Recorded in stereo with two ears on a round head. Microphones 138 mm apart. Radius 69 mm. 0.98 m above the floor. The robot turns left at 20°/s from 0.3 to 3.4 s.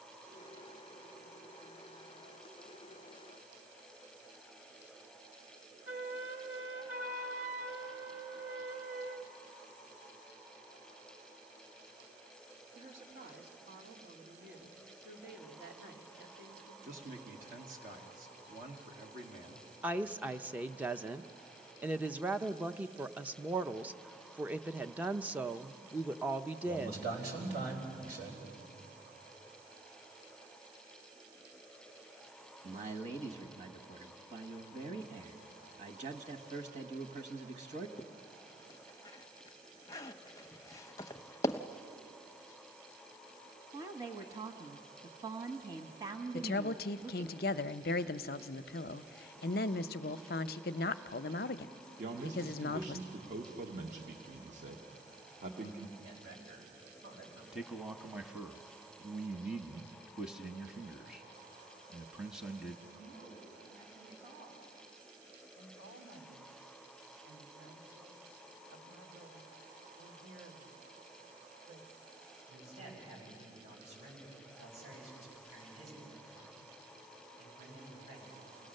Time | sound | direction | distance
5.9 | a flute | 55° right (ahead or behind) | 1.1 m
12.8 | a woman speaking | 70° right (ahead or behind) | 2.5 m
16.8 | a man speaking | 55° right (ahead or behind) | 1.8 m
19.8 | a woman speaking | 10° right (ahead or behind) | 0.5 m
26.6 | a man speaking | 65° right (ahead or behind) | 4 m
32.6 | a man speaking | 45° right (ahead or behind) | 1.6 m
38.0 | a zipper | 20° left (ahead or behind) | 0.7 m
43.7 | a woman speaking | 35° right (ahead or behind) | 1.2 m
46.3 | a woman speaking | 70° left (ahead or behind) | 0.5 m
52.0 | a man speaking | 50° right (ahead or behind) | 1.3 m
56.0 | a man speaking | 65° right (ahead or behind) | 4.5 m
57.5 | a man speaking | 15° right (ahead or behind) | 0.8 m
62.9 | a woman speaking | 55° right (ahead or behind) | 7.5 m
65.5 | a woman speaking | 80° right | 2.5 m
72.5 | a man speaking | 45° right (ahead or behind) | 7 m